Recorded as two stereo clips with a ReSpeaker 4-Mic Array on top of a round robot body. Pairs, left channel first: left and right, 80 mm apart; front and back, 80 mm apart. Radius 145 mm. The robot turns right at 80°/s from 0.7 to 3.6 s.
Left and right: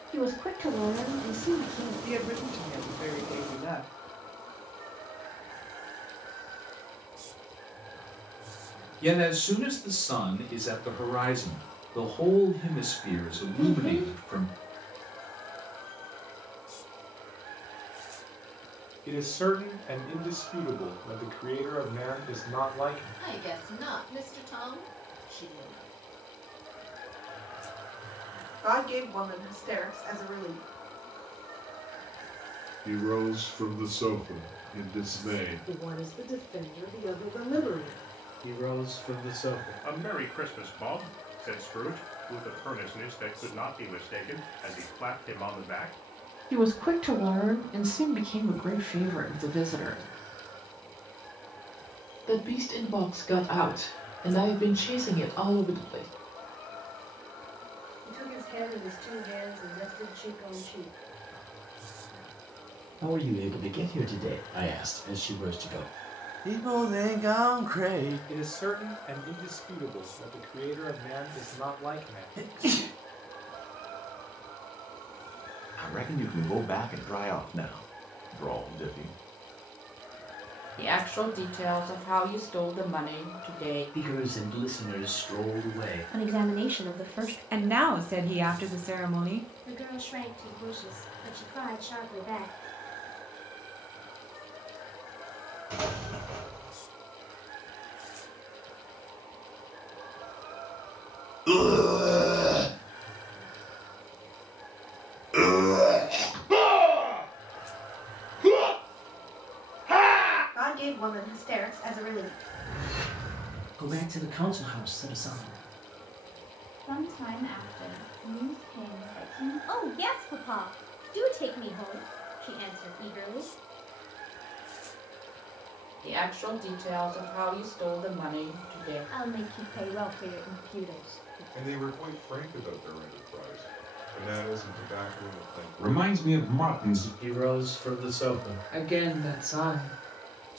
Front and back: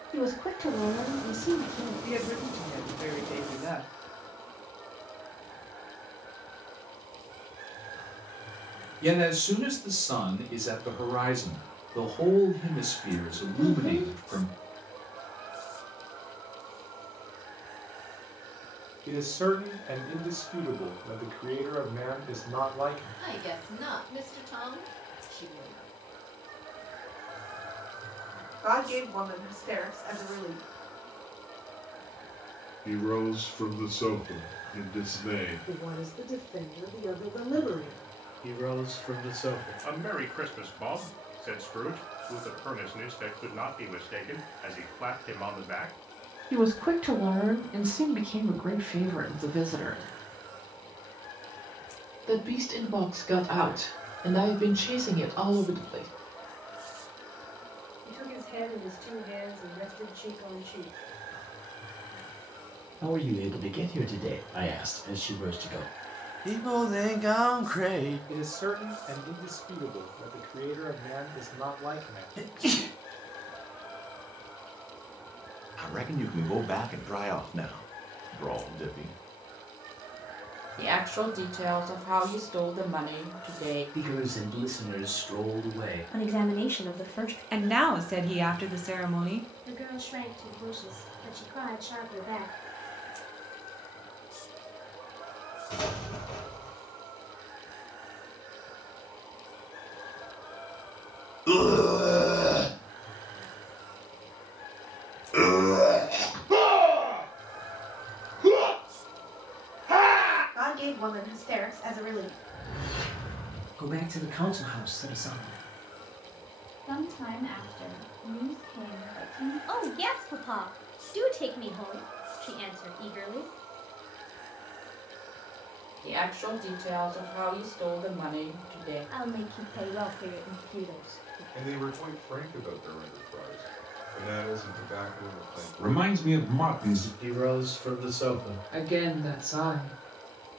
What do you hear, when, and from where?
0.1 s a woman speaking: 30° right, 1.4 m; by 1.9 s 65° left, 1.4 m
2.0 s a woman speaking: 35° right, 1.1 m; by 3.9 s 90° left, 1.1 m
9.0 s a man speaking: 155° left, 1.9 m
13.6 s a child speaking: 5° left, 1.2 m
19.1 s a man speaking: 150° left, 1.4 m
23.2 s a woman speaking: 150° left, 1.9 m
28.6 s a woman speaking: 135° right, 2.0 m
32.9 s a man speaking: 60° right, 1.1 m
35.7 s a woman speaking: 20° left, 1.0 m
38.4 s a man speaking: 75° left, 1.4 m
39.8 s a man speaking: 120° left, 1.2 m
46.5 s a woman speaking: 140° right, 1.1 m
52.3 s a woman speaking: 140° left, 1.6 m
58.0 s a woman speaking: 135° right, 1.7 m
63.0 s a man speaking: 115° right, 1.6 m
66.5 s singing: 95° right, 0.6 m
68.3 s a man speaking: 170° left, 1.1 m
72.4 s a sneeze: 85° right, 1.1 m
75.8 s a man speaking: 95° left, 0.8 m
80.8 s a woman speaking: 150° left, 1.1 m
83.9 s a man speaking: 155° left, 1.3 m
86.1 s a woman speaking: 35° right, 1.0 m
87.5 s a woman speaking: 100° right, 0.8 m
89.7 s a woman speaking: 165° left, 2.5 m
95.7 s an explosion: 25° right, 1.1 m
101.5 s a scream: 10° right, 1.5 m
106.5 s a scream: 165° right, 1.1 m
110.5 s a woman speaking: 155° left, 2.0 m
112.5 s a whoosh: 30° right, 1.1 m
113.8 s a man speaking: 125° right, 1.6 m
116.9 s a woman speaking: 45° left, 1.2 m
119.7 s a woman speaking: 70° left, 0.9 m
126.0 s a woman speaking: 145° right, 1.9 m
129.1 s a woman speaking: 150° left, 0.8 m
131.5 s a man speaking: 135° right, 2.0 m
135.8 s a man speaking: 125° right, 1.9 m
137.2 s a man speaking: 175° left, 2 m
138.7 s a woman speaking: 165° right, 1.9 m